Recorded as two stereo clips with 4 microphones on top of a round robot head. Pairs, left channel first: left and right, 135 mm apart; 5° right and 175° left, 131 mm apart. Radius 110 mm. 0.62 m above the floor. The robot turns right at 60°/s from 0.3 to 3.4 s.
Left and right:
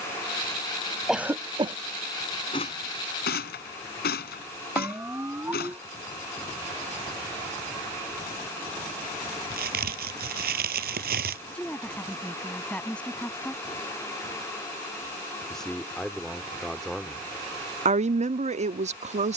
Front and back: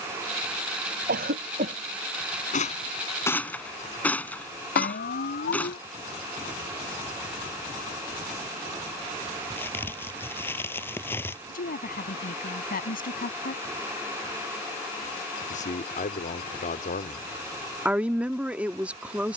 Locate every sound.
1.1 s a cough: 175° right; by 1.8 s 135° right
2.5 s a rattle: 25° left; by 5.8 s 75° left
4.8 s a bell: 10° right
9.5 s a crack: 80° right
11.5 s a woman speaking: 5° left
15.5 s a man speaking: 5° left
17.9 s a woman speaking: 100° right